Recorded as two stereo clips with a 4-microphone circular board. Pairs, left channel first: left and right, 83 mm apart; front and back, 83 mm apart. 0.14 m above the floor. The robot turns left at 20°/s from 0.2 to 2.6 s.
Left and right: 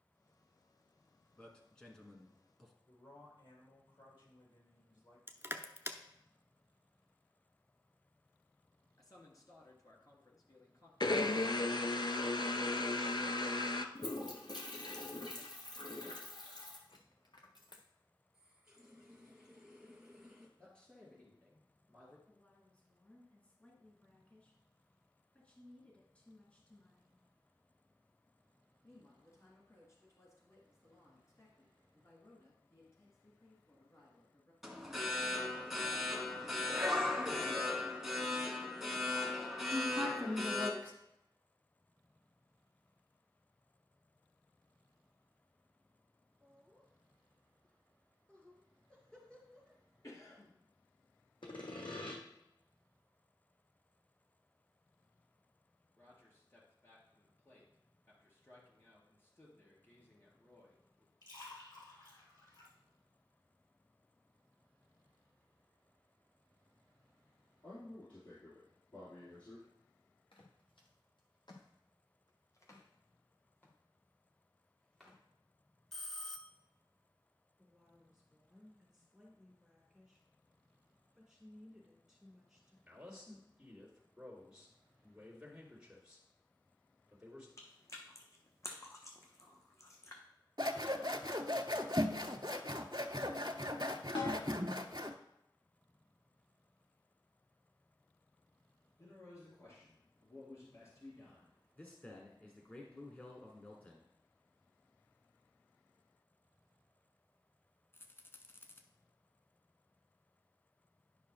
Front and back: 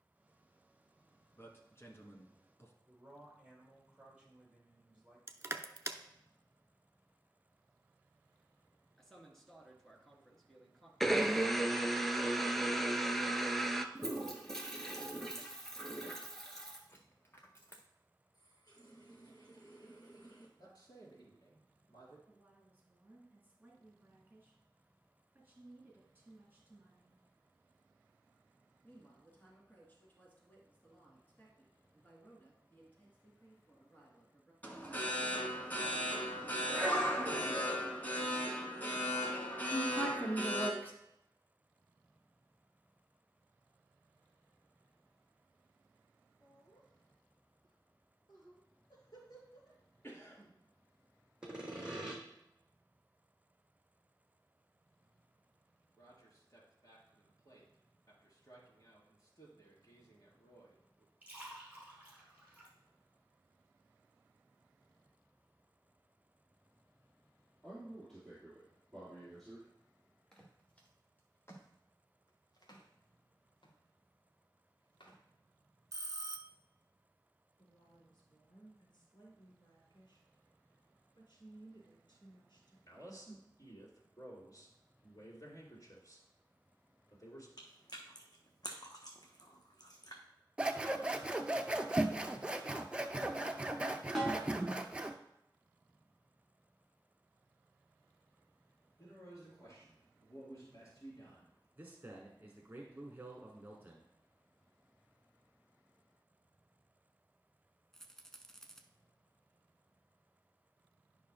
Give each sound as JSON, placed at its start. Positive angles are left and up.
{"t": 1.4, "sound": "a man speaking", "azimuth_deg": 30, "distance_m": 1.2}
{"t": 2.9, "sound": "a man speaking", "azimuth_deg": 105, "distance_m": 3.5}
{"t": 5.3, "sound": "crushing", "azimuth_deg": -140, "distance_m": 0.6}
{"t": 9.0, "sound": "a man speaking", "azimuth_deg": 85, "distance_m": 1.6}
{"t": 11.0, "sound": "a blender", "azimuth_deg": 90, "distance_m": 0.5}
{"t": 13.9, "sound": "a toilet flushing", "azimuth_deg": 85, "distance_m": 1.5}
{"t": 16.9, "sound": "a dropped coin", "azimuth_deg": 60, "distance_m": 1.3}
{"t": 18.3, "sound": "a running tap", "azimuth_deg": -10, "distance_m": 1.7}
{"t": 20.6, "sound": "a man speaking", "azimuth_deg": 15, "distance_m": 3.0}
{"t": 22.3, "sound": "a woman speaking", "azimuth_deg": 140, "distance_m": 1.9}
{"t": 28.8, "sound": "a woman speaking", "azimuth_deg": 60, "distance_m": 2.0}
{"t": 34.6, "sound": "an alarm", "azimuth_deg": -10, "distance_m": 1.2}
{"t": 39.7, "sound": "a woman speaking", "azimuth_deg": -50, "distance_m": 1.6}
{"t": 46.4, "sound": "laughter", "azimuth_deg": 15, "distance_m": 2.5}
{"t": 50.0, "sound": "a cough", "azimuth_deg": 55, "distance_m": 3.0}
{"t": 51.4, "sound": "sawing", "azimuth_deg": 100, "distance_m": 1.6}
{"t": 56.0, "sound": "a man speaking", "azimuth_deg": 35, "distance_m": 3.0}
{"t": 61.2, "sound": "a splash", "azimuth_deg": 110, "distance_m": 2.5}
{"t": 67.6, "sound": "a man speaking", "azimuth_deg": 90, "distance_m": 3.5}
{"t": 70.3, "sound": "footsteps", "azimuth_deg": 85, "distance_m": 2.5}
{"t": 75.9, "sound": "a bell", "azimuth_deg": 175, "distance_m": 0.6}
{"t": 77.6, "sound": "a woman speaking", "azimuth_deg": -5, "distance_m": 3.5}
{"t": 82.9, "sound": "a man speaking", "azimuth_deg": -10, "distance_m": 2.5}
{"t": 87.6, "sound": "chewing", "azimuth_deg": 35, "distance_m": 1.4}
{"t": 90.6, "sound": "scissors", "azimuth_deg": -105, "distance_m": 0.5}
{"t": 94.2, "sound": "a snare drum", "azimuth_deg": 90, "distance_m": 3.0}
{"t": 99.0, "sound": "a man speaking", "azimuth_deg": 40, "distance_m": 3.0}
{"t": 101.8, "sound": "a man speaking", "azimuth_deg": 140, "distance_m": 1.1}
{"t": 107.9, "sound": "a rattle", "azimuth_deg": 80, "distance_m": 0.7}